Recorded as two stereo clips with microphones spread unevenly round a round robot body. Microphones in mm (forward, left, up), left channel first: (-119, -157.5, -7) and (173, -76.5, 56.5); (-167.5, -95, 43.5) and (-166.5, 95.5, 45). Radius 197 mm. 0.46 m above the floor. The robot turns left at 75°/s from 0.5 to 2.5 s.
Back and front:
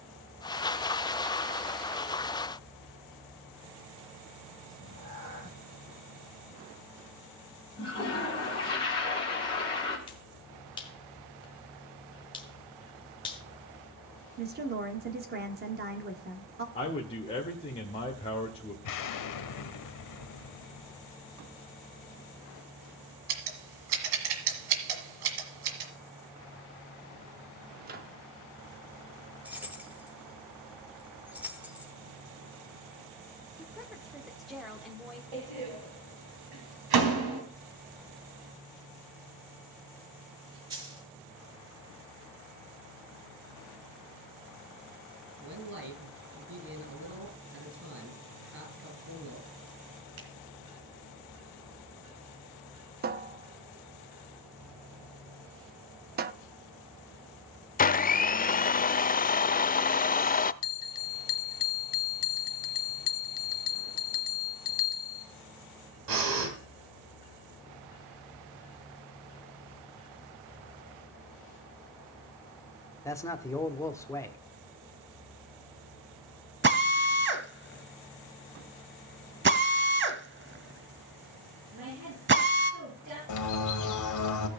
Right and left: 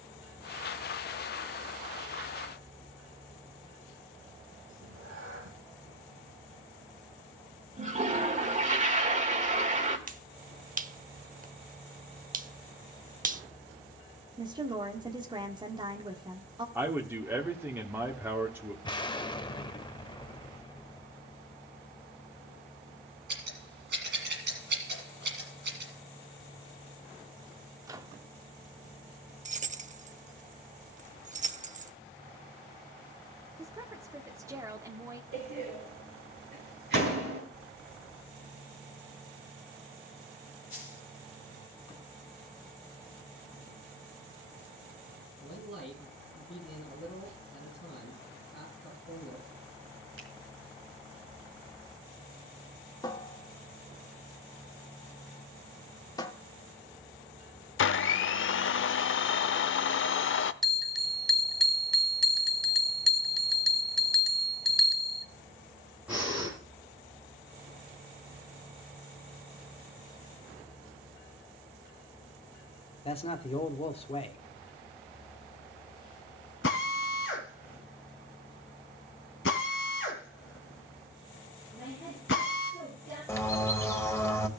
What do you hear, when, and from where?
4.7 s a cat meowing: 55° left, 3.5 m
7.8 s a toilet flushing: 130° left, 2 m
10.1 s a finger snap: 130° left, 0.9 m
14.4 s a woman speaking: 60° left, 1.3 m
16.8 s a man speaking: 165° left, 1.5 m
18.8 s an explosion: 160° right, 0.9 m
23.3 s scissors: 30° left, 1.7 m
27.8 s a microwave: 55° left, 0.7 m
29.4 s keys jangling: 115° left, 0.8 m
33.6 s a woman speaking: 135° left, 1.2 m
35.3 s a door slam: 40° left, 3 m
40.7 s a dropped coin: 25° right, 4.5 m
45.4 s a man speaking: 30° right, 6.5 m
50.2 s a finger snap: 40° left, 4.5 m
53.0 s a cupboard door: 40° right, 0.6 m
57.8 s a blender: 100° right, 0.6 m
60.6 s a bell: straight behind, 1.0 m
66.1 s breathing: 5° left, 2.5 m
73.0 s a man speaking: 115° right, 1.1 m
76.6 s a drill: 40° right, 1.4 m
81.7 s a woman speaking: 15° right, 8.5 m
83.3 s a bird: 165° right, 1.7 m